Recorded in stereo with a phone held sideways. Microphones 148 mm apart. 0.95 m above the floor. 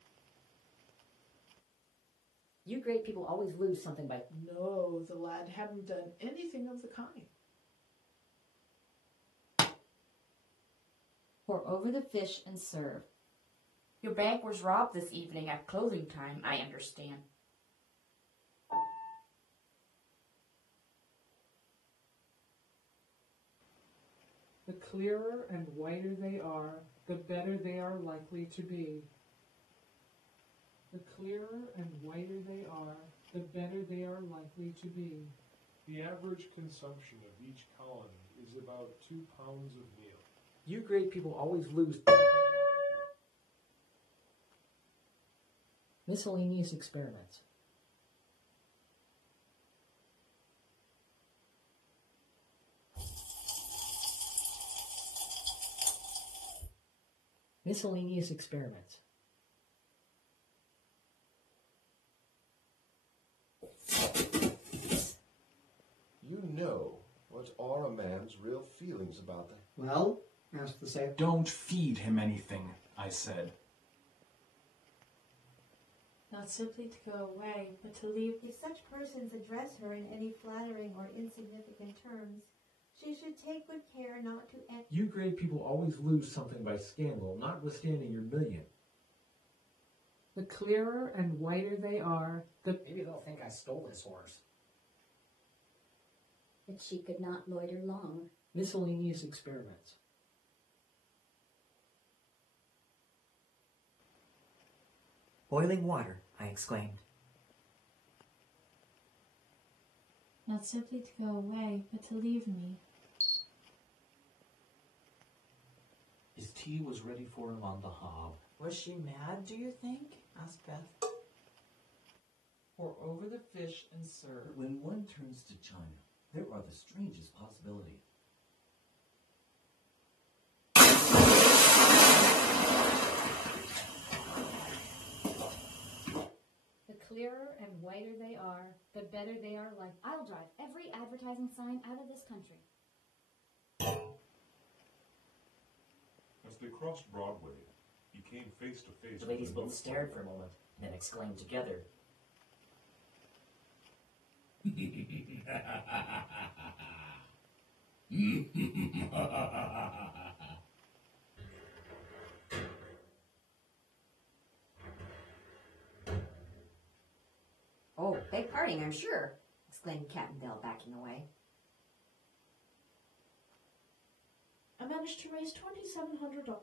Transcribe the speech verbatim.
You great people always lose something by... No, the lad hadn't done anything of the kind. Pour over the fish and serve. Your bank was robbed this evening at closing time, I understand. The clearer and whiter they are, the better they are likely to be. The clearer and whiter they are, the better they are likely to be. The average consumption of each colony is about two pounds of meal. You great people always lose. Miscellaneous experiments. Miscellaneous experiments. You know what are a man's real feelings about that? Well, asked the sailor. Don't feed him anything, I said. Not simply to go away, but to leave. If such persons address her in any flattering or insignificant terms, she should take good care not to... You great people always lose something by scandal, notwithstanding your million. The clearer and whiter they are, the... Maybe they'll think I stole his horse. But she could not loiter long. Miscellaneous experiments. Boiling water, I exclaimed. Not simply to go away, but to leave me. His tea was ready for him on the hob. Was she mad, do you think? Asked Beth. Pour over the fish and serve. When one turns to China, there are the strangest possibilities. The clearer and whiter they are, the better they are like... I'll drive every advertising sign out of this country. As they crossed Broadway, he came face to face... The ladies both stared for a moment, and then exclaimed together. Oh, big partying, I'm sure, exclaimed Captain Dell, backing away. I managed to raise twenty-seven hundred dollars.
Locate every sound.
2.7 s a man speaking: centre (ahead or behind), 0.8 m; by 4.2 s 50° left (ahead or behind), 1.1 m
4.3 s a woman speaking: 55° left (ahead or behind), 0.9 m
9.6 s tapping: 25° left (ahead or behind), 0.5 m
11.5 s a woman speaking: 35° left (ahead or behind), 0.6 m
14.0 s a woman speaking: 15° right (ahead or behind), 0.8 m
18.7 s a piano: 35° left (ahead or behind), 1.0 m
24.7 s a woman speaking: 25° right (ahead or behind), 0.9 m
30.9 s a woman speaking: 40° left (ahead or behind), 1.0 m
35.9 s a man speaking: 50° right (ahead or behind), 0.7 m
40.7 s a man speaking: 10° left (ahead or behind), 0.8 m
42.1 s a piano: 20° right (ahead or behind), 0.5 m
46.1 s a man speaking: 30° left (ahead or behind), 0.5 m
53.0 s a pop: 70° left (ahead or behind), 1.3 m
57.6 s a man speaking: 50° left (ahead or behind), 0.5 m
63.6 s tape being pulled: 50° left (ahead or behind), 1.0 m
66.2 s a man speaking: 45° right (ahead or behind), 0.6 m
69.8 s a man speaking: 45° left (ahead or behind), 1.0 m
71.2 s a man speaking: 5° right (ahead or behind), 1.1 m
76.3 s a woman speaking: 60° left (ahead or behind), 1.3 m
78.4 s a woman speaking: 25° left (ahead or behind), 1.1 m
84.9 s a man speaking: 80° left, 1.2 m
90.4 s a woman speaking: 25° right (ahead or behind), 0.6 m
92.8 s a man speaking: 20° left (ahead or behind), 1.0 m
96.7 s a woman speaking: 10° left (ahead or behind), 1.0 m
98.5 s a man speaking: 35° left (ahead or behind), 0.9 m
105.5 s a man speaking: 15° right (ahead or behind), 0.6 m
110.5 s a woman speaking: 45° right (ahead or behind), 1.1 m
113.2 s a camera shutter: 60° right (ahead or behind), 0.6 m
116.4 s a man speaking: 50° left (ahead or behind), 1.2 m
118.6 s a woman speaking: 30° left (ahead or behind), 1.0 m
121.0 s a bell: 45° right (ahead or behind), 0.7 m
122.8 s a woman speaking: 55° left (ahead or behind), 1.5 m
124.4 s a man speaking: 25° left (ahead or behind), 1.4 m
130.8 s a splash: 25° left (ahead or behind), 1.5 m
136.9 s a woman speaking: 35° left (ahead or behind), 1.1 m
140.0 s a woman speaking: 30° left (ahead or behind), 0.8 m
143.8 s a clunk: 75° right (ahead or behind), 0.8 m
146.4 s a man speaking: 55° left (ahead or behind), 1.5 m
149.2 s a man speaking: 50° left (ahead or behind), 1.4 m
154.6 s laughter: 30° left (ahead or behind), 1.3 m
161.4 s a cupboard door: 55° left (ahead or behind), 1.5 m
168.0 s a woman speaking: 20° left (ahead or behind), 1.1 m
174.8 s a woman speaking: 65° left (ahead or behind), 1.4 m